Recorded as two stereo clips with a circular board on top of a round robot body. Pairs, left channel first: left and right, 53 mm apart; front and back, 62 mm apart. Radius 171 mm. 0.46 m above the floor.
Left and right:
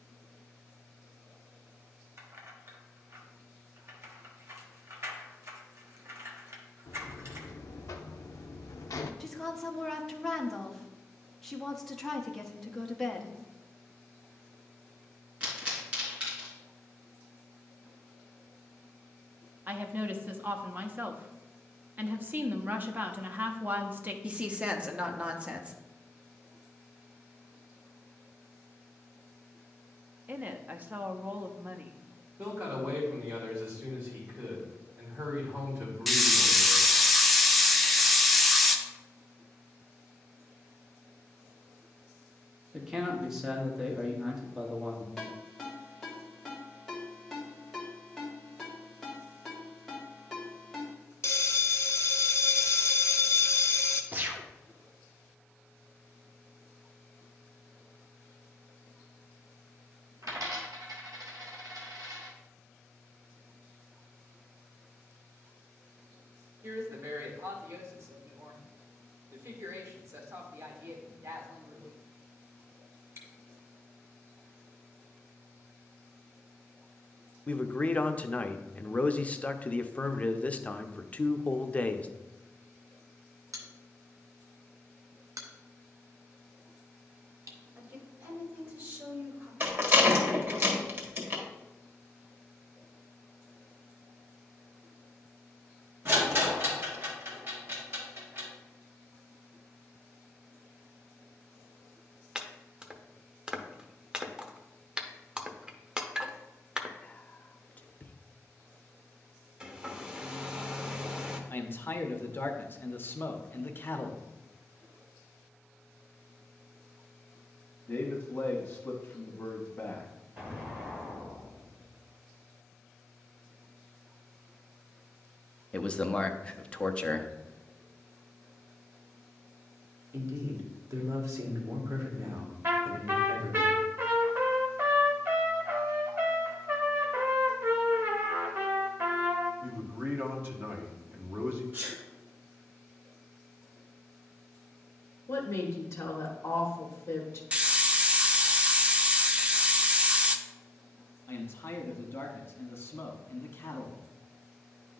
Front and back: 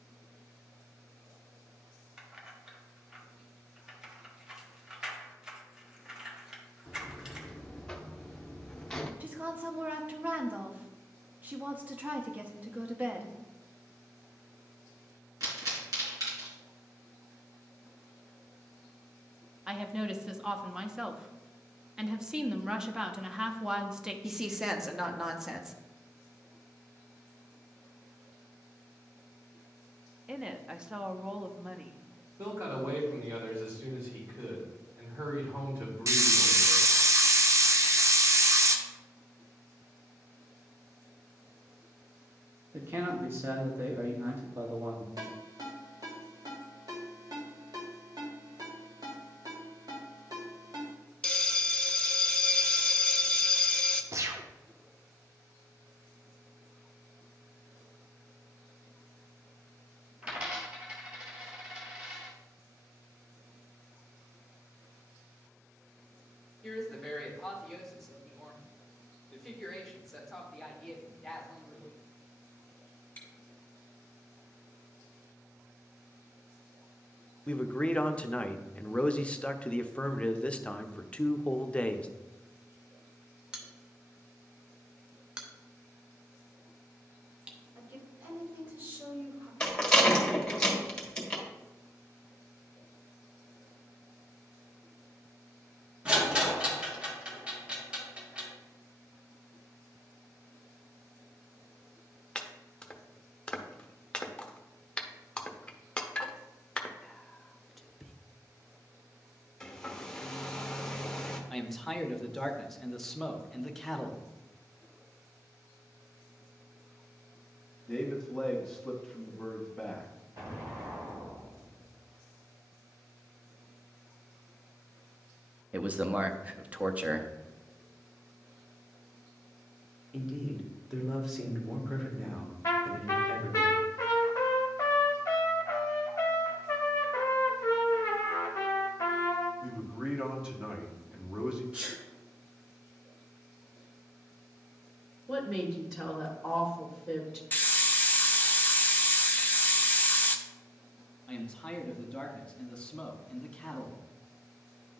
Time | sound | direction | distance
2.2 | keys jangling | 105° right | 1.2 m
6.9 | a buzzer | 80° left | 0.5 m
9.2 | a woman speaking | 170° left | 1.0 m
15.4 | a pop | 155° right | 3 m
19.7 | a woman speaking | 110° right | 0.9 m
24.2 | a woman speaking | 110° right | 1.0 m
30.3 | a woman speaking | 115° right | 0.8 m
32.4 | a man speaking | 135° right | 2.5 m
36.1 | a hiss | straight behind | 0.9 m
42.7 | a man speaking | 165° right | 1.3 m
45.2 | a ringtone | 175° left | 2.0 m
51.2 | a bell | 70° left | 0.8 m
54.1 | a gunshot | 145° right | 0.7 m
60.2 | a dropped coin | 110° right | 0.9 m
66.6 | a woman speaking | 90° right | 1.8 m
73.2 | chewing | 65° right | 2 m
77.5 | a man speaking | 55° left | 0.7 m
83.5 | a bell | 105° right | 0.5 m
87.8 | a woman speaking | 130° right | 3 m
89.6 | a rattle | 75° right | 1.8 m
96.0 | a rattle | 115° right | 2 m
102.3 | chopping | 45° right | 1.0 m
107.0 | whispering | 80° left | 0.8 m
109.6 | a hair dryer | 65° right | 1.2 m
111.5 | a man speaking | 80° left | 1.0 m
117.9 | a man speaking | 70° left | 1.5 m
120.4 | an explosion | 150° right | 2.5 m
125.7 | a man speaking | 140° left | 0.8 m
130.1 | a man speaking | 100° right | 1.6 m
132.6 | a trumpet | 45° right | 0.8 m
139.6 | a man speaking | 110° right | 1.5 m
141.7 | a sneeze | 120° right | 1.4 m
145.3 | a woman speaking | 95° left | 1.3 m
147.5 | a hiss | 40° right | 0.7 m
151.3 | a man speaking | 65° left | 1.3 m